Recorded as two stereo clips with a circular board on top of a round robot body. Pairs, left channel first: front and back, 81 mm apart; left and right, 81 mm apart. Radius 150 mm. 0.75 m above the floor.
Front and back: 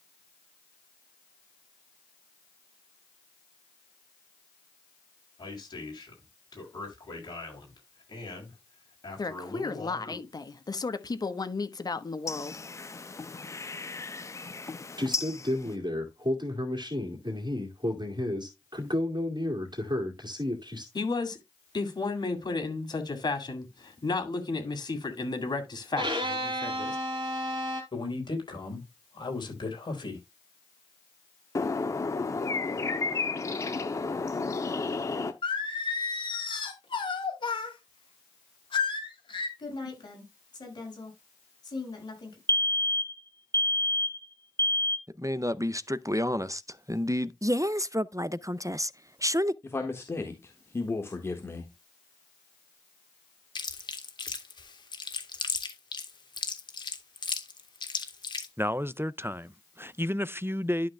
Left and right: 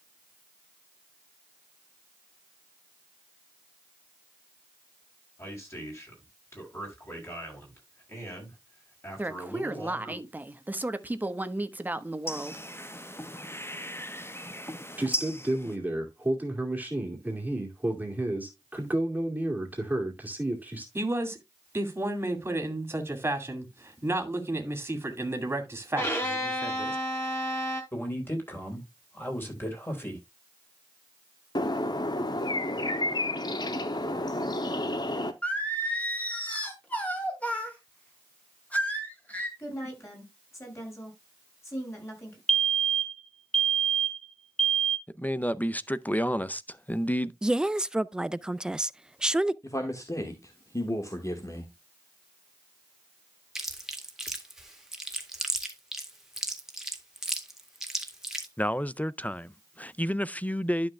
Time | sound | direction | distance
5.4 | a man speaking | 35° left | 6.5 m
9.2 | a woman speaking | 25° right | 1.1 m
12.3 | a bird | 40° left | 1.0 m
15.0 | a man speaking | 160° right | 2 m
20.9 | a man speaking | 30° right | 2 m
26.0 | a violin | 150° left | 3 m
27.9 | a man speaking | 25° left | 4 m
31.6 | a bird | 55° left | 0.5 m
35.4 | singing | 15° left | 2 m
39.6 | a woman speaking | 35° left | 6.5 m
42.5 | a fire alarm | 170° left | 2 m
45.1 | a man speaking | 155° left | 0.7 m
47.4 | a woman speaking | 165° right | 0.6 m
49.6 | a man speaking | 50° left | 1.5 m
53.5 | chewing | 5° right | 1.9 m
58.6 | a man speaking | 145° left | 0.5 m